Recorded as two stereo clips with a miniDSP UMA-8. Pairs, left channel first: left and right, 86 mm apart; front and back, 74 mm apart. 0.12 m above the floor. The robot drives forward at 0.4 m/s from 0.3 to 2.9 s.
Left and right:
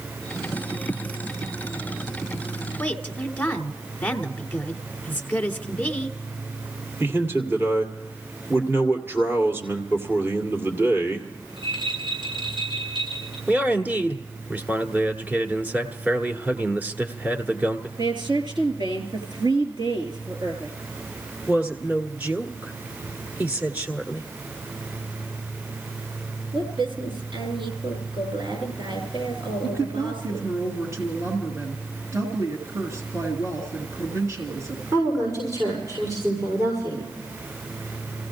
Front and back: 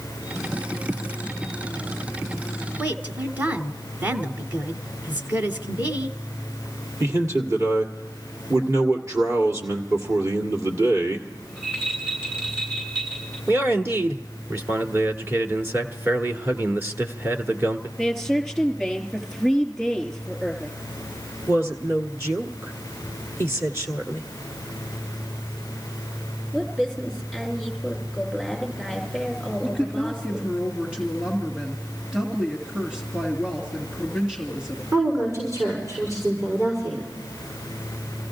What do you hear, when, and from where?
2.8 s a woman speaking: 140° left, 1.2 m
7.0 s a man speaking: 150° right, 2.5 m
11.4 s a rattle: 110° right, 9 m
13.5 s a man speaking: 150° right, 1.3 m
18.0 s a woman speaking: 95° right, 3.5 m
21.5 s a woman speaking: 150° right, 1.7 m
26.5 s a woman speaking: 105° right, 5 m
29.6 s a woman speaking: 105° right, 2 m
34.9 s a woman speaking: 140° right, 7.5 m